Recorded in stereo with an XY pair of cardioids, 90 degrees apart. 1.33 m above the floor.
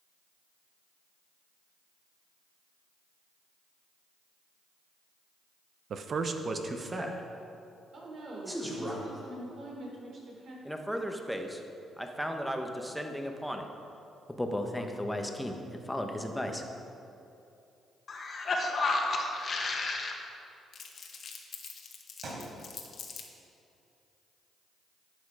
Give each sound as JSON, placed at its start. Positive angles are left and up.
{"t": 5.9, "sound": "a man speaking", "azimuth_deg": -60, "distance_m": 0.7}
{"t": 7.9, "sound": "a woman speaking", "azimuth_deg": -60, "distance_m": 4.0}
{"t": 10.7, "sound": "a man speaking", "azimuth_deg": -5, "distance_m": 1.2}
{"t": 14.3, "sound": "a man speaking", "azimuth_deg": 10, "distance_m": 1.2}
{"t": 18.1, "sound": "a cough", "azimuth_deg": 45, "distance_m": 1.8}
{"t": 20.7, "sound": "crumpling", "azimuth_deg": 60, "distance_m": 1.5}
{"t": 22.2, "sound": "a thud", "azimuth_deg": -65, "distance_m": 4.0}